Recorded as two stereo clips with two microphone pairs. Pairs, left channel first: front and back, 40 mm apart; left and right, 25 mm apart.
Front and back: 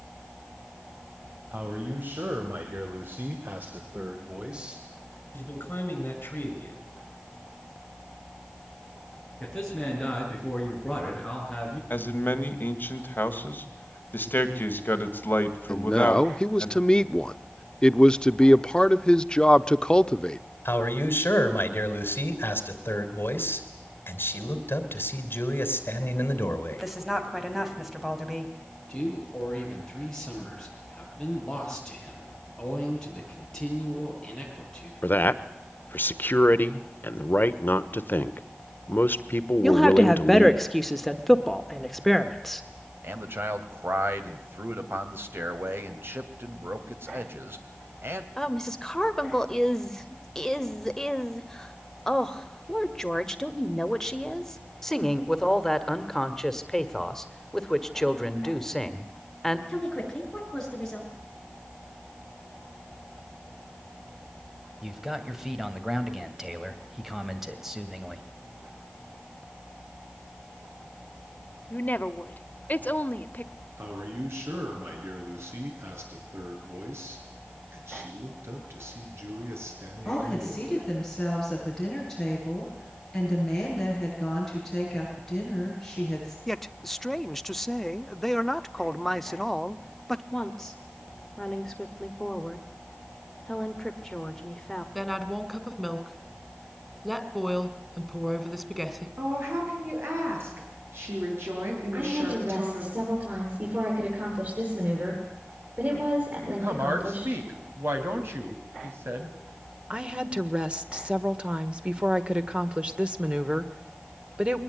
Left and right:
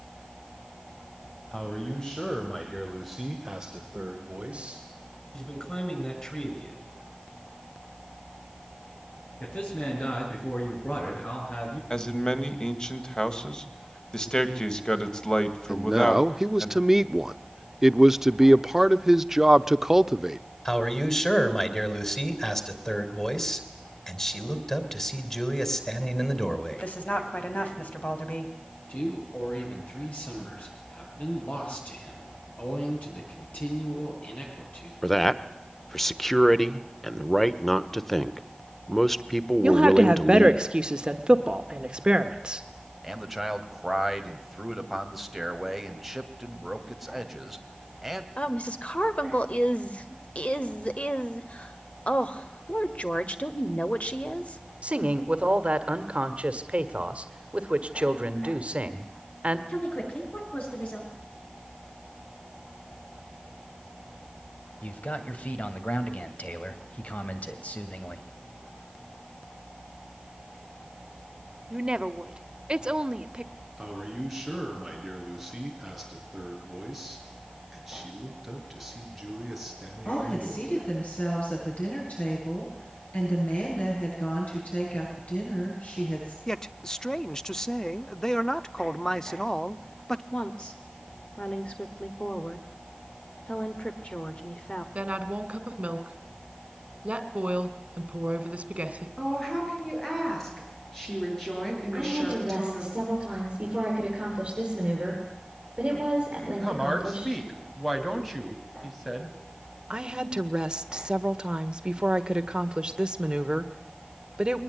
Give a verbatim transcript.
How are you sure, my dear Lucy? Asked a third voice. He's been climbing that tree again. If this man died before you brought it, I'll have you. As in many ancient houses, the staircase got its light from without. Now he was to meet one. It was to be a part of his job to cultivate. How are you sure, my dear Lucy? Asked a third voice. And she looked up to see Julia standing in the doorway. This is not quite enough, Mister Balderby. Two or even three summers have been lost to him, owing to the continual ineptitude. For that, for security and the right not to think, most people were willing to You'll have to have to better leave. excuses than football and experiments. And the child cried and threw it upon the stairway and chipped and broke its edges. And oh, Missus Carbuncle is, is, is, oh, Lord George, don't you know what she is? Singing with all that unconscious pathos with which children do sing. And tell me quickly, what was the result? You've got your feet on the ground again, Taylor, he commented soothingly. You never would. It's only a pic- How are you sure, my dear Lucy? Asked a third voice. And she looked up to see Julia standing. All had seated themselves at the dinner table, and Amanda had gone to take out dinner. She had... Yet, strange to say, they are not called mice at all, but... Once, running swiftly forward, Helen tripped George and he fell. Then add one cup of milk. Let boil and pour over the spaghetti. Oh, how can you ask? She rejoined in a sharp tone. I had to test several times before I could accomplish this maneuver, but it was at length Hamar, speak. Why don't you? He said. I had to rest several times before I could accomplish this maneuver, but it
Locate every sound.
1.5 s a man speaking: 140° left, 4 m; by 4.8 s 115° right, 3.5 m
5.3 s a man speaking: 35° left, 6 m
9.4 s a man speaking: 80° left, 7 m
11.9 s a man speaking: 35° left, 2 m
15.7 s a man speaking: 40° right, 0.7 m
20.6 s a man speaking: 20° left, 3 m
26.7 s a woman speaking: 90° left, 3.5 m
28.9 s a man speaking: 75° left, 9 m
35.0 s a man speaking: 10° left, 1.1 m
39.6 s a woman speaking: 85° right, 1.4 m
43.0 s a man speaking: 175° right, 2.5 m
48.4 s a woman speaking: 75° left, 1.7 m
54.8 s a man speaking: 80° right, 1.6 m
59.7 s a woman speaking: 75° left, 7.5 m
64.8 s a man speaking: 100° left, 2.5 m
71.7 s a woman speaking: 40° right, 1.3 m
73.8 s a man speaking: straight behind, 6.5 m
80.0 s a woman speaking: 75° left, 9.5 m
86.5 s a man speaking: 75° left, 0.8 m
90.3 s a woman speaking: 75° left, 1.6 m
95.0 s a woman speaking: 95° right, 2.5 m
99.2 s a woman speaking: 165° left, 9.5 m
101.9 s a woman speaking: 140° right, 7.5 m
106.6 s a woman speaking: 175° left, 3.5 m
109.9 s a woman speaking: 130° right, 1.6 m